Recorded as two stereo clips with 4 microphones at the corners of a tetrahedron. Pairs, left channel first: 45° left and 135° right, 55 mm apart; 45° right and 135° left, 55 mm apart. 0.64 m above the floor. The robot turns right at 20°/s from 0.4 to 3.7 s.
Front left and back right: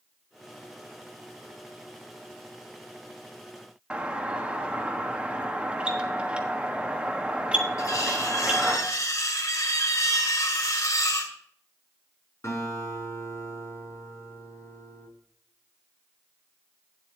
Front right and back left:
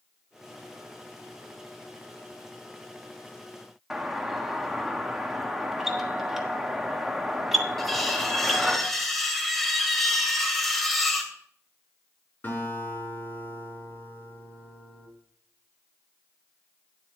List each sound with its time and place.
3.9 s a doorbell: 145° right, 1.3 m
7.8 s cutlery clinking: 40° left, 1.9 m
12.4 s a guitar: 5° left, 4.5 m